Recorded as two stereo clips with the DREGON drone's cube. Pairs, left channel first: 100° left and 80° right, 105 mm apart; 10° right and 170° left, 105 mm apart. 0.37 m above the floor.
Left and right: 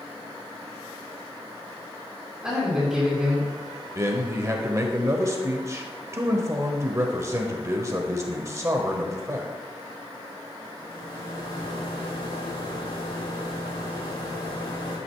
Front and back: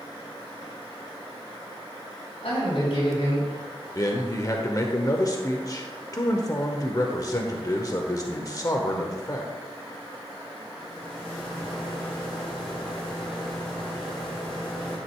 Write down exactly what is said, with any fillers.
I haven't been giving him. Then he had to make another speech to inform the representatives of his new sovereign of the fact.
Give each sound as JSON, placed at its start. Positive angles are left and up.
{"t": 2.4, "sound": "a man speaking", "azimuth_deg": 5, "distance_m": 4.0}
{"t": 4.0, "sound": "a man speaking", "azimuth_deg": -40, "distance_m": 1.1}
{"t": 10.8, "sound": "a rattle", "azimuth_deg": 70, "distance_m": 4.5}